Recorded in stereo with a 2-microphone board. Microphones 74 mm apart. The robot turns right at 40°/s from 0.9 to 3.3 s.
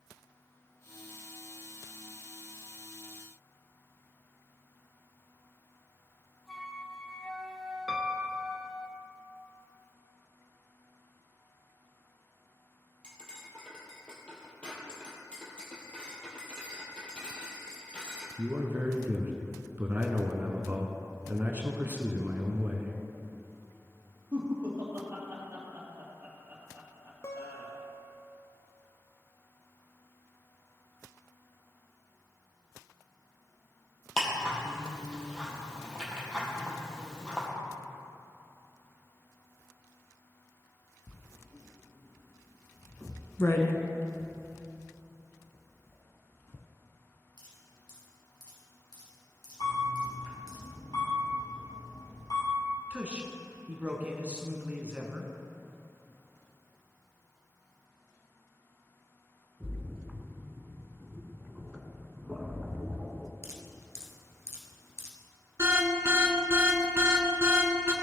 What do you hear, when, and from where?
6.5 s a flute: centre (ahead or behind), 0.9 m
7.9 s a piano: centre (ahead or behind), 1.0 m
13.0 s cutlery clinking: 15° left (ahead or behind), 2 m
18.4 s a man speaking: 25° right (ahead or behind), 1.2 m
24.3 s laughter: 30° right (ahead or behind), 3 m
27.2 s a guitar: 40° left (ahead or behind), 0.7 m
34.2 s ticking: 10° left (ahead or behind), 2.5 m
41.1 s writing: 35° left (ahead or behind), 0.7 m
47.4 s dripping: 60° left (ahead or behind), 3.5 m
49.6 s a camera shutter: 65° left (ahead or behind), 2.5 m
52.9 s a man speaking: 20° right (ahead or behind), 1.4 m
59.6 s a splash: centre (ahead or behind), 1.0 m
63.4 s dripping: 40° right (ahead or behind), 1.3 m
65.6 s an alarm: 35° right (ahead or behind), 1.4 m